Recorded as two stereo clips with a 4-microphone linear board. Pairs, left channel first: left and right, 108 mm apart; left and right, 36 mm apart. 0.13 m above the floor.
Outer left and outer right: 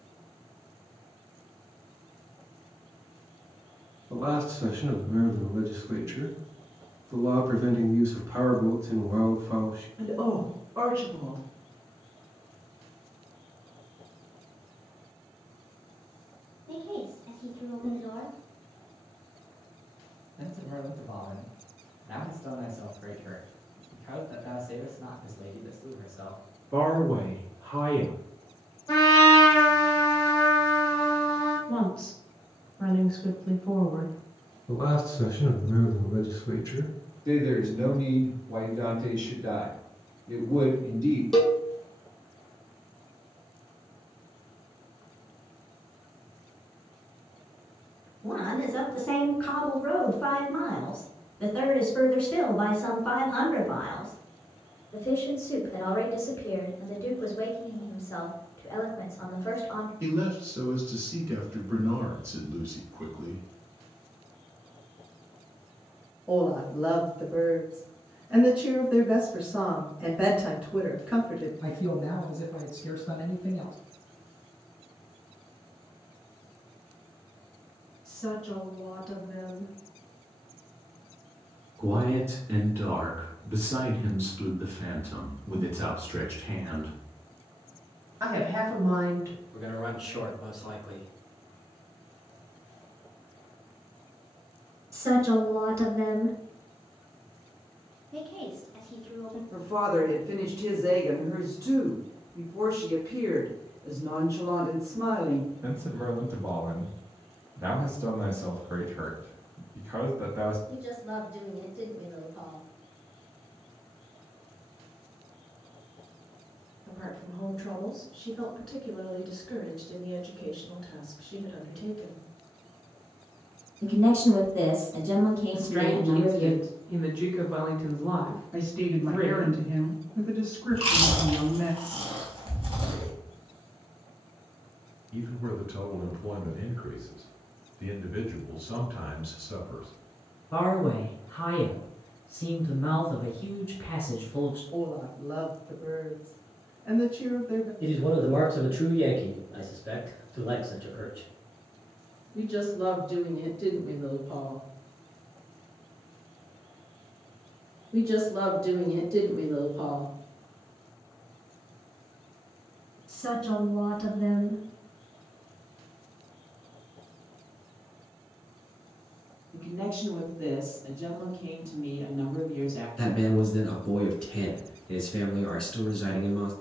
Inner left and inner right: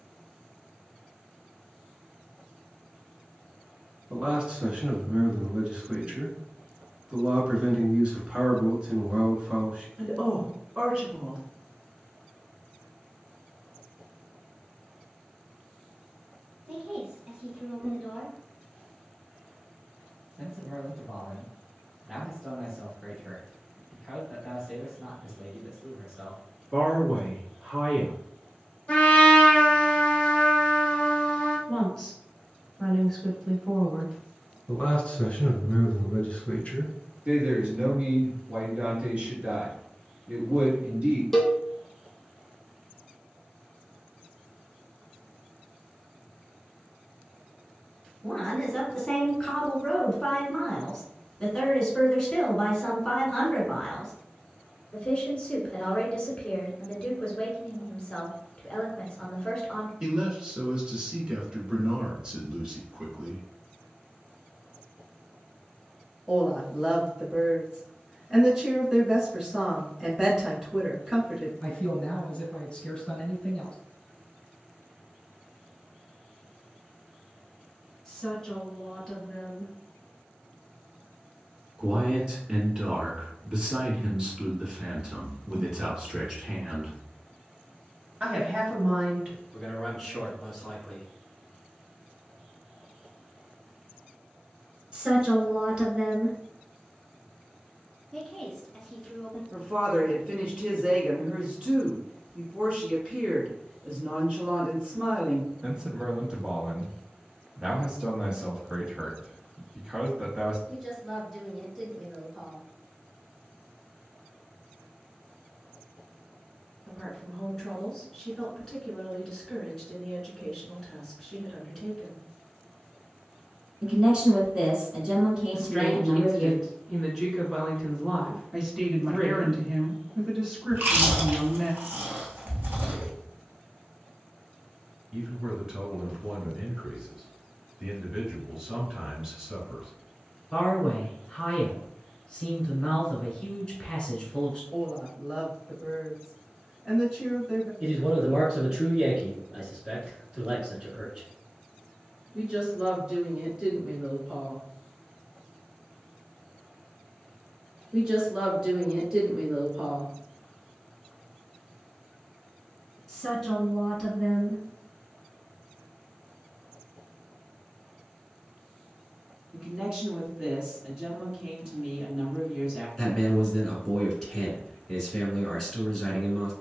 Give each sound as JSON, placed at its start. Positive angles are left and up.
{"t": 4.1, "sound": "a man speaking", "side_deg": -30, "distance_m": 1.1}
{"t": 10.0, "sound": "a woman speaking", "side_deg": -25, "distance_m": 1.7}
{"t": 16.7, "sound": "a woman speaking", "side_deg": -20, "distance_m": 1.6}
{"t": 20.4, "sound": "a man speaking", "side_deg": -15, "distance_m": 1.5}
{"t": 26.7, "sound": "a man speaking", "side_deg": -25, "distance_m": 1.9}
{"t": 28.9, "sound": "a trumpet", "side_deg": 25, "distance_m": 1.4}
{"t": 31.7, "sound": "a woman speaking", "side_deg": 5, "distance_m": 1.1}
{"t": 34.7, "sound": "a man speaking", "side_deg": 30, "distance_m": 1.5}
{"t": 37.2, "sound": "a man speaking", "side_deg": -40, "distance_m": 1.8}
{"t": 41.3, "sound": "a cowbell", "side_deg": 5, "distance_m": 0.7}
{"t": 48.2, "sound": "a woman speaking", "side_deg": 10, "distance_m": 1.3}
{"t": 54.9, "sound": "a woman speaking", "side_deg": 25, "distance_m": 1.1}
{"t": 60.0, "sound": "a man speaking", "side_deg": -25, "distance_m": 1.3}
{"t": 66.3, "sound": "a woman speaking", "side_deg": -10, "distance_m": 1.6}
{"t": 71.6, "sound": "a man speaking", "side_deg": 25, "distance_m": 1.7}
{"t": 78.0, "sound": "a woman speaking", "side_deg": 5, "distance_m": 1.8}
{"t": 81.8, "sound": "a man speaking", "side_deg": -25, "distance_m": 1.4}
{"t": 88.2, "sound": "a woman speaking", "side_deg": -30, "distance_m": 1.8}
{"t": 89.5, "sound": "a man speaking", "side_deg": -5, "distance_m": 1.1}
{"t": 94.9, "sound": "a woman speaking", "side_deg": -30, "distance_m": 1.5}
{"t": 98.1, "sound": "a woman speaking", "side_deg": 0, "distance_m": 1.2}
{"t": 99.5, "sound": "a woman speaking", "side_deg": -30, "distance_m": 1.7}
{"t": 105.6, "sound": "a man speaking", "side_deg": -25, "distance_m": 1.2}
{"t": 110.7, "sound": "a woman speaking", "side_deg": -15, "distance_m": 1.8}
{"t": 116.9, "sound": "a woman speaking", "side_deg": 5, "distance_m": 1.8}
{"t": 123.8, "sound": "a woman speaking", "side_deg": -25, "distance_m": 1.3}
{"t": 125.5, "sound": "a woman speaking", "side_deg": -15, "distance_m": 1.2}
{"t": 128.5, "sound": "a woman speaking", "side_deg": -25, "distance_m": 1.5}
{"t": 130.7, "sound": "chewing", "side_deg": -60, "distance_m": 1.0}
{"t": 135.1, "sound": "a man speaking", "side_deg": -20, "distance_m": 1.5}
{"t": 140.5, "sound": "a man speaking", "side_deg": 20, "distance_m": 1.4}
{"t": 144.7, "sound": "a woman speaking", "side_deg": -20, "distance_m": 1.3}
{"t": 147.8, "sound": "a man speaking", "side_deg": -20, "distance_m": 1.5}
{"t": 152.3, "sound": "a woman speaking", "side_deg": -20, "distance_m": 1.7}
{"t": 157.9, "sound": "a woman speaking", "side_deg": -30, "distance_m": 1.6}
{"t": 163.1, "sound": "a woman speaking", "side_deg": 5, "distance_m": 1.5}
{"t": 169.5, "sound": "a woman speaking", "side_deg": -25, "distance_m": 1.6}
{"t": 173.0, "sound": "a man speaking", "side_deg": 5, "distance_m": 1.7}